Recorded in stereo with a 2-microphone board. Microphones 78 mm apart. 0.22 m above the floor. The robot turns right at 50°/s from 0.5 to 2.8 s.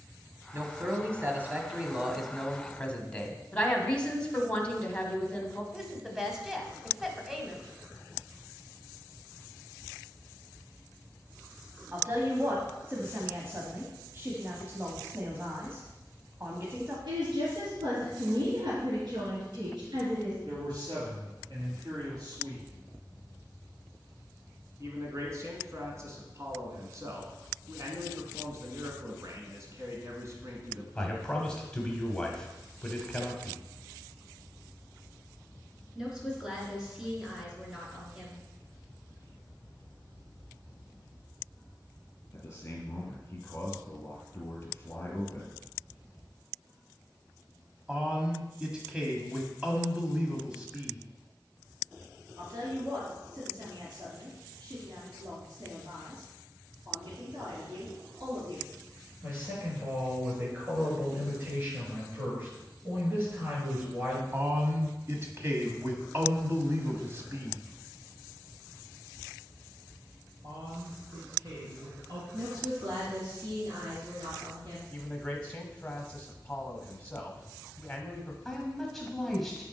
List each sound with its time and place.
0.5 s a man speaking: 85° right, 1.2 m; by 3.4 s 30° left, 1.2 m
3.5 s a woman speaking: 15° left (ahead or behind), 1.3 m
5.7 s a woman speaking: 5° right (ahead or behind), 1.2 m
11.9 s a woman speaking: 30° right (ahead or behind), 1.1 m
17.1 s a woman speaking: 65° right (ahead or behind), 2.5 m
20.4 s a man speaking: 60° right (ahead or behind), 4.5 m
24.8 s a man speaking: 40° right (ahead or behind), 1.9 m
30.9 s a man speaking: 10° left (ahead or behind), 1.2 m
36.0 s a woman speaking: 10° right (ahead or behind), 3.5 m
42.3 s a man speaking: 35° left (ahead or behind), 2.5 m
47.9 s a man speaking: 10° right (ahead or behind), 1.3 m
52.4 s a woman speaking: 65° right (ahead or behind), 4.5 m
59.2 s a man speaking: 30° right (ahead or behind), 4 m
64.3 s a man speaking: 35° right (ahead or behind), 1.3 m
70.4 s a man speaking: 70° right (ahead or behind), 3 m
72.3 s a woman speaking: 55° right (ahead or behind), 3 m
74.9 s a man speaking: 10° left (ahead or behind), 1.1 m
78.5 s a woman speaking: centre (ahead or behind), 1.6 m